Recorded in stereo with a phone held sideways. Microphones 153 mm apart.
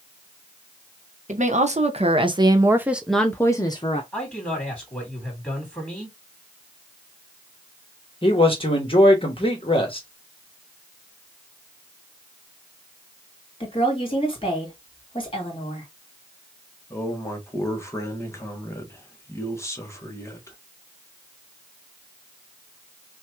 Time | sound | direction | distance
1.3 | a woman speaking | 55° right (ahead or behind) | 1.1 m
4.1 | a man speaking | 10° left (ahead or behind) | 3 m
8.2 | a man speaking | 35° left (ahead or behind) | 1.6 m
13.6 | a woman speaking | 35° left (ahead or behind) | 2.5 m
16.9 | a man speaking | 20° left (ahead or behind) | 1.2 m